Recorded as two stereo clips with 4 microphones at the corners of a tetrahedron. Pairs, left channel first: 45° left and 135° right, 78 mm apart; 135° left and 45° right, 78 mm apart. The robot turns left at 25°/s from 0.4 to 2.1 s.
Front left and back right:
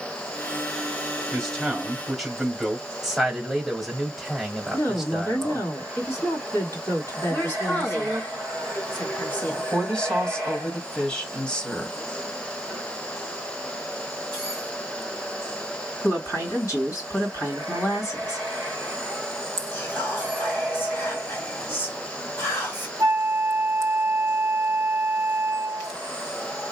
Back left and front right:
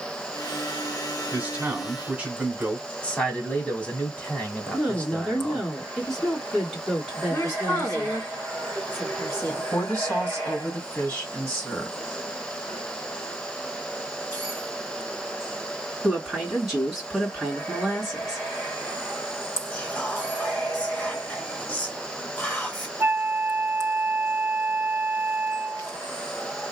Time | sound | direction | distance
1.3 | a man speaking | 25° right | 1.2 m
3.0 | a man speaking | 145° left | 1.2 m
4.7 | a woman speaking | 55° left | 2.0 m
7.3 | a woman speaking | 85° left | 1.7 m
9.7 | a woman speaking | 110° left | 1.8 m
16.0 | a woman speaking | 40° left | 2.5 m
19.7 | whispering | 80° left | 1.1 m
23.0 | a flute | 95° right | 0.5 m